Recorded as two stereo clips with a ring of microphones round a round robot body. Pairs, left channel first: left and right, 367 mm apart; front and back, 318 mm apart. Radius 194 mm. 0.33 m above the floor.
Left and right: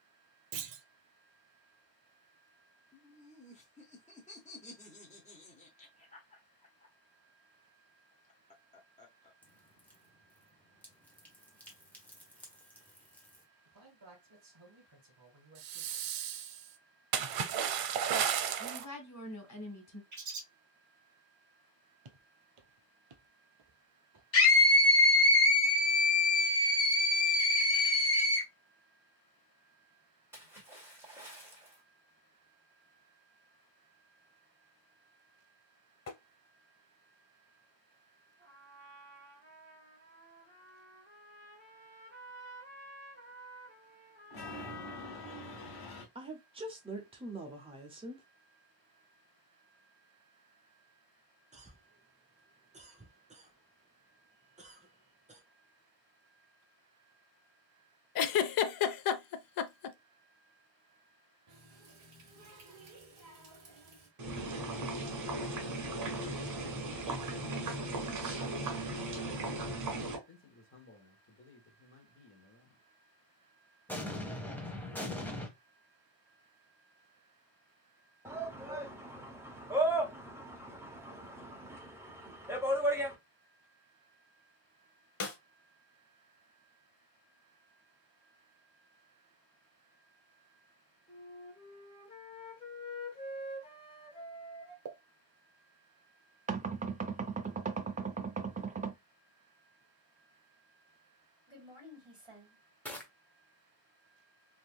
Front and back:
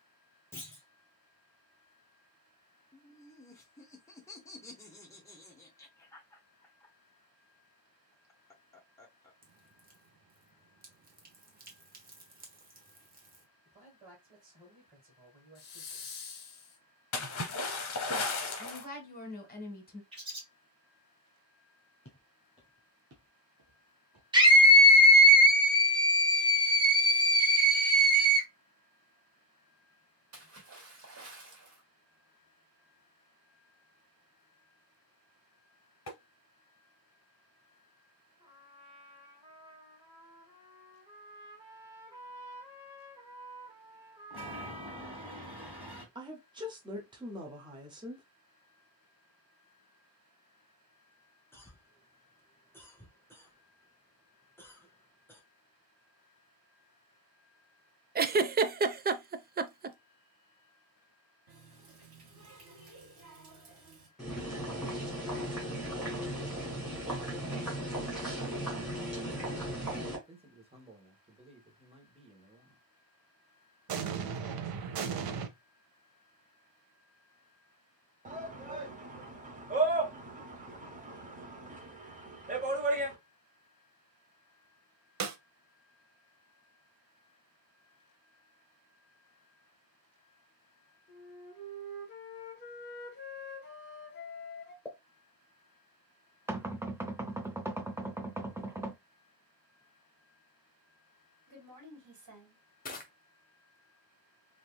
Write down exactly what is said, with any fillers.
Apply Blacksmith's homely principle when you are speaking. I'm glad you are no enemy to me. I have just learnt to love a hyacinth. Vincent was humble enough to believe that he might be in the wrong. Good morning, he said.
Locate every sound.
0.5 s a clunk: 85° right, 0.7 m
2.9 s laughter: 65° left, 0.9 m
9.4 s dripping: 170° left, 1.3 m
13.7 s a man speaking: 115° right, 1.8 m
15.6 s a hiss: 60° right, 0.6 m
17.1 s a splash: 55° right, 0.6 m
18.6 s a woman speaking: 55° left, 1.7 m
20.1 s a bird: 110° right, 2 m
22.1 s footsteps: 60° right, 0.7 m; by 24.2 s 140° right, 1.4 m
24.3 s a scream: 110° left, 1.5 m
30.3 s a splash: 170° right, 2 m
36.1 s tapping: 40° left, 1.4 m
38.4 s a trumpet: 115° right, 1.6 m
44.3 s a chime: 95° left, 2.0 m
46.1 s a woman speaking: 135° right, 0.8 m
51.5 s a cough: 70° right, 0.9 m
58.1 s a giggle: 120° left, 0.5 m
61.5 s a running tap: 135° right, 1.5 m
64.2 s boiling: 95° right, 1.5 m
70.3 s a man speaking: 120° left, 1.3 m
73.9 s an explosion: 175° left, 0.7 m
78.2 s a shout: 165° right, 1.0 m
85.2 s a snare drum: 140° left, 0.7 m
91.1 s a flute: 25° left, 1.3 m
94.8 s a pop: 80° right, 0.7 m
96.5 s knocking: 110° right, 0.5 m
101.5 s a woman speaking: 165° right, 2.5 m
102.8 s crushing: 10° left, 1.0 m